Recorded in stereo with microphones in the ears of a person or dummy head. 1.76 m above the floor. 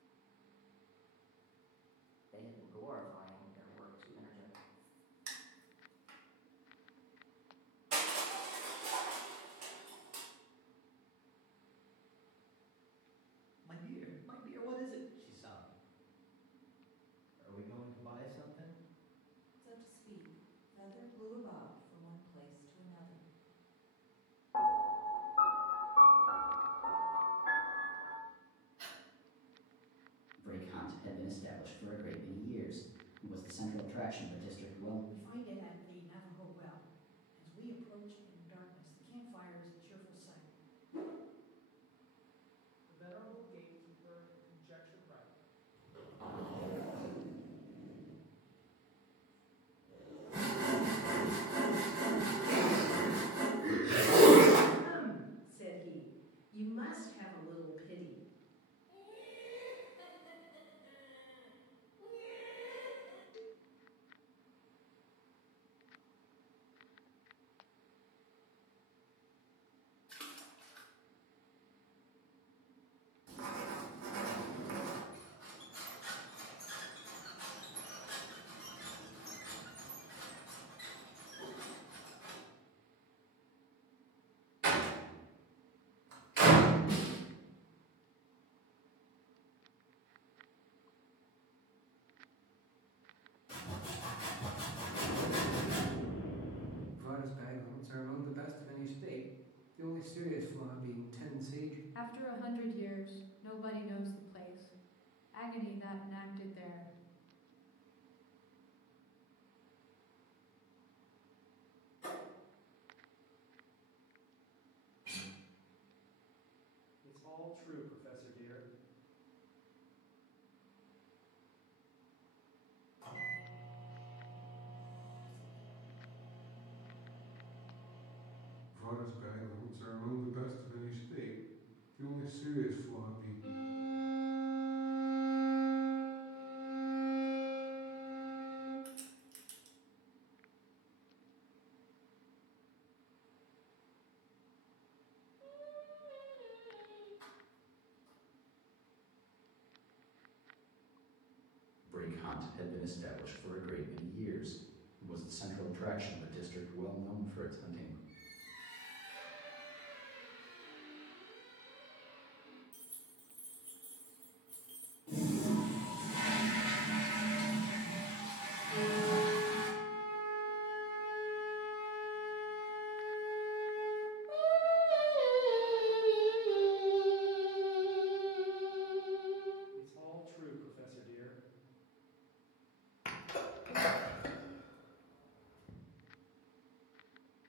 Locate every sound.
2.3 s a man speaking: 15° left (ahead or behind), 0.5 m; by 4.4 s 15° right (ahead or behind), 1.5 m
4.5 s a crack: 70° right (ahead or behind), 1.1 m
7.9 s crushing: 35° right (ahead or behind), 0.8 m
13.6 s a man speaking: 5° right (ahead or behind), 0.7 m
17.4 s a man speaking: 25° right (ahead or behind), 1.3 m
19.6 s a woman speaking: 35° left (ahead or behind), 1.6 m
24.5 s a piano: 30° left (ahead or behind), 0.7 m
28.8 s breathing: 30° right (ahead or behind), 0.8 m
30.4 s a man speaking: 55° left (ahead or behind), 1.9 m
35.1 s a man speaking: 20° left (ahead or behind), 0.8 m
40.9 s a whoosh: 60° left (ahead or behind), 1.7 m
42.9 s a woman speaking: 20° right (ahead or behind), 1.4 m
45.8 s a zipper: 15° right (ahead or behind), 1.6 m
50.3 s sawing: 25° right (ahead or behind), 0.9 m
52.5 s a zipper: 20° right (ahead or behind), 1.3 m
54.8 s a woman speaking: 70° left (ahead or behind), 1.6 m
58.9 s laughter: 20° left (ahead or behind), 0.6 m
63.3 s a cowbell: 75° left (ahead or behind), 0.5 m
70.1 s a splash: 5° left (ahead or behind), 0.6 m
73.3 s writing: 75° right (ahead or behind), 0.9 m
75.1 s cutlery clinking: 15° left (ahead or behind), 2.0 m
81.4 s dishes clattering: 60° left (ahead or behind), 1.7 m
84.6 s a door slam: 50° right (ahead or behind), 0.9 m
86.9 s a snare drum: 20° right (ahead or behind), 1.2 m
93.5 s sawing: 25° left (ahead or behind), 1.6 m
94.9 s an explosion: 70° left (ahead or behind), 0.6 m
97.0 s a man speaking: 60° right (ahead or behind), 0.9 m
102.0 s a woman speaking: 65° left (ahead or behind), 0.5 m
112.0 s a thud: 35° left (ahead or behind), 1.3 m
115.0 s a guitar: 20° right (ahead or behind), 1.6 m
117.0 s a man speaking: 25° left (ahead or behind), 0.6 m
123.0 s a microwave: 25° left (ahead or behind), 0.5 m
128.7 s a man speaking: 65° right (ahead or behind), 1.4 m
133.4 s a violin: 75° left (ahead or behind), 1.0 m
138.8 s a crack: 70° right (ahead or behind), 0.8 m
145.4 s singing: centre (ahead or behind), 1.6 m
147.2 s keys jangling: 10° left (ahead or behind), 0.7 m
151.8 s a man speaking: 50° right (ahead or behind), 1.2 m
158.1 s a squeak: 20° left (ahead or behind), 1.6 m
162.7 s keys jangling: 10° right (ahead or behind), 1.1 m
165.1 s a toilet flushing: 30° left (ahead or behind), 0.8 m
168.7 s a flute: 5° right (ahead or behind), 1.0 m
174.3 s singing: 20° right (ahead or behind), 0.7 m
179.8 s a man speaking: 35° left (ahead or behind), 0.5 m
183.1 s a sneeze: 35° left (ahead or behind), 0.5 m